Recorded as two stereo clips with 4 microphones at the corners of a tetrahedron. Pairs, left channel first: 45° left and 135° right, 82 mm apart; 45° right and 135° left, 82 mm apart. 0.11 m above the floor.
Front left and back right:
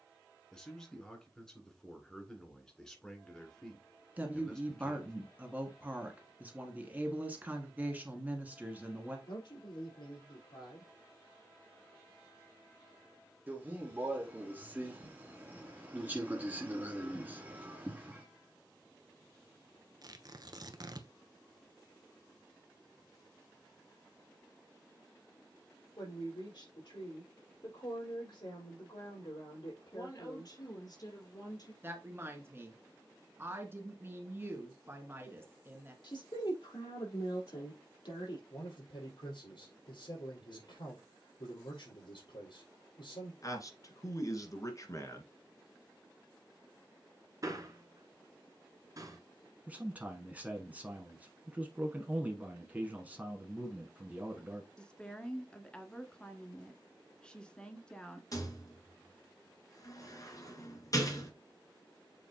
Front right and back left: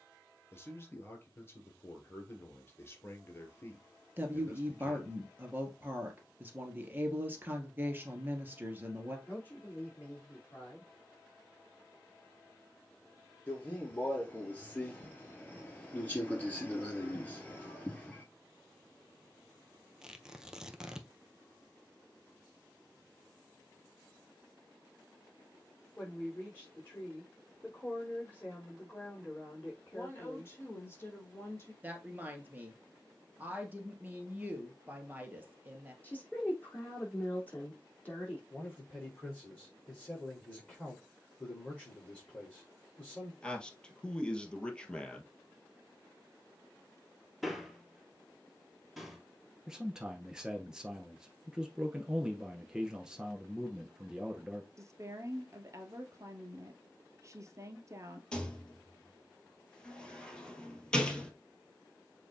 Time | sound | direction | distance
0.5 | a man speaking | 30° right | 1.9 m
4.2 | a woman speaking | 175° left | 1.8 m
9.3 | a man speaking | 20° left | 4 m
13.5 | a man speaking | 90° right | 1.5 m
20.0 | tearing paper | 145° right | 0.9 m
26.0 | a woman speaking | 25° left | 4.5 m
29.9 | a woman speaking | 10° left | 3 m
31.8 | a woman speaking | 175° right | 1.8 m
36.0 | a woman speaking | 25° left | 4 m
38.5 | a man speaking | 25° left | 4.5 m
43.4 | a man speaking | 25° left | 1.7 m
47.4 | a man speaking | 140° right | 2 m
49.7 | a man speaking | 160° right | 1.1 m
54.8 | a woman speaking | 120° left | 1.3 m
58.3 | a rattle | 30° left | 2.0 m